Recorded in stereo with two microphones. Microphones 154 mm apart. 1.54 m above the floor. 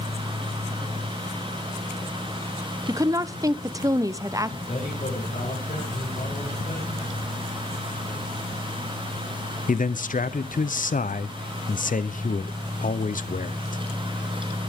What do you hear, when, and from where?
2.9 s a woman speaking: 20° right (ahead or behind), 0.6 m
4.7 s a man speaking: 60° left (ahead or behind), 8.5 m
9.7 s a man speaking: 60° left (ahead or behind), 0.5 m